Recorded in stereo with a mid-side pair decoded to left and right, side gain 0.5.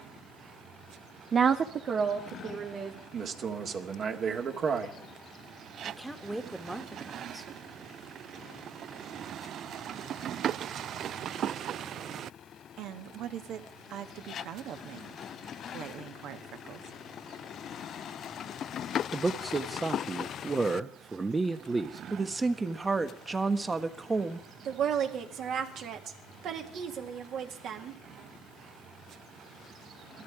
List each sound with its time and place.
1.3 s a woman speaking: 35° right, 0.6 m; by 3.0 s 50° right, 3 m
3.1 s a man speaking: 50° right, 2.0 m
5.9 s a woman speaking: straight ahead, 1.4 m
12.8 s a woman speaking: 65° right, 1.4 m
19.1 s a man speaking: 20° right, 0.9 m
22.1 s a woman speaking: 20° right, 1.3 m
24.6 s a woman speaking: 65° right, 2.5 m